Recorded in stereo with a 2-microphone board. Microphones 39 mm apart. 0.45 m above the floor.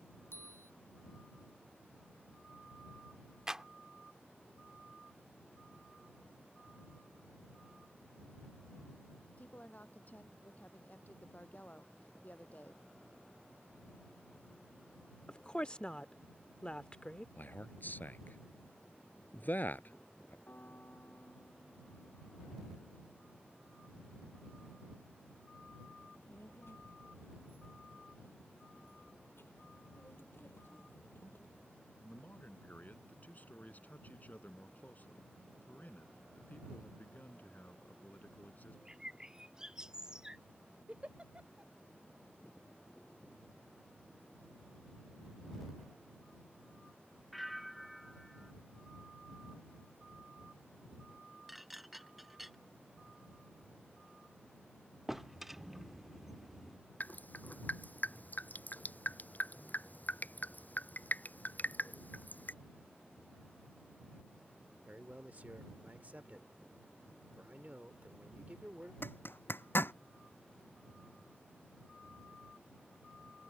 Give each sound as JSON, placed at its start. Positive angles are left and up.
{"t": 0.3, "sound": "a bicycle bell", "side_deg": 85}
{"t": 3.5, "sound": "a clap", "side_deg": -15}
{"t": 9.4, "sound": "a woman speaking", "side_deg": 45}
{"t": 15.3, "sound": "a woman speaking", "side_deg": 25}
{"t": 17.4, "sound": "a man speaking", "side_deg": 50}
{"t": 20.5, "sound": "a piano", "side_deg": 65}
{"t": 26.0, "sound": "a child speaking", "side_deg": 70}
{"t": 32.0, "sound": "a man speaking", "side_deg": 45}
{"t": 38.9, "sound": "a bird", "side_deg": -15}
{"t": 40.9, "sound": "a giggle", "side_deg": -35}
{"t": 47.3, "sound": "a bell", "side_deg": 0}
{"t": 51.5, "sound": "dishes clattering", "side_deg": 0}
{"t": 55.1, "sound": "a drawer", "side_deg": -5}
{"t": 57.0, "sound": "dripping", "side_deg": 50}
{"t": 64.9, "sound": "a man speaking", "side_deg": -45}
{"t": 69.0, "sound": "a zipper", "side_deg": 65}